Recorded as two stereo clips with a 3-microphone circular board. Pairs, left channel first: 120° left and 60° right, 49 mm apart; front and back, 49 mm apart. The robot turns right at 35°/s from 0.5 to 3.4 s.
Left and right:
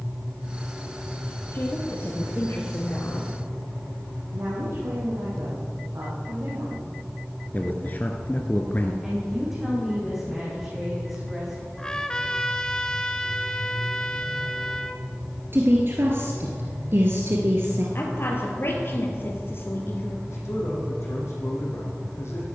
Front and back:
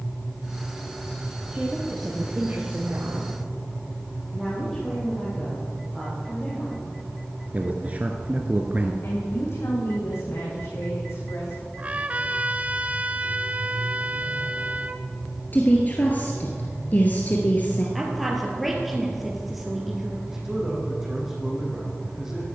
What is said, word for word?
She looked at him with interest in her eyes. Now, which way would I go? Up or down? And with the sharp knuckle of granite. And you tell me this magistrate expressed to be trusted is to be sent. I thought of a great connected to Sally Eager. Stood up and turned slowly around, as if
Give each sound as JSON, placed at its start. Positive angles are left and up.
{"t": 1.5, "sound": "a woman speaking", "azimuth_deg": 100, "distance_m": 3.0}
{"t": 4.3, "sound": "a woman speaking", "azimuth_deg": -80, "distance_m": 5.0}
{"t": 7.5, "sound": "a man speaking", "azimuth_deg": 140, "distance_m": 1.4}
{"t": 9.0, "sound": "a woman speaking", "azimuth_deg": 25, "distance_m": 8.0}
{"t": 11.8, "sound": "a trumpet", "azimuth_deg": 175, "distance_m": 0.9}
{"t": 15.5, "sound": "a woman speaking", "azimuth_deg": -45, "distance_m": 2.0}
{"t": 17.9, "sound": "a woman speaking", "azimuth_deg": 90, "distance_m": 3.0}
{"t": 20.3, "sound": "a man speaking", "azimuth_deg": 100, "distance_m": 6.0}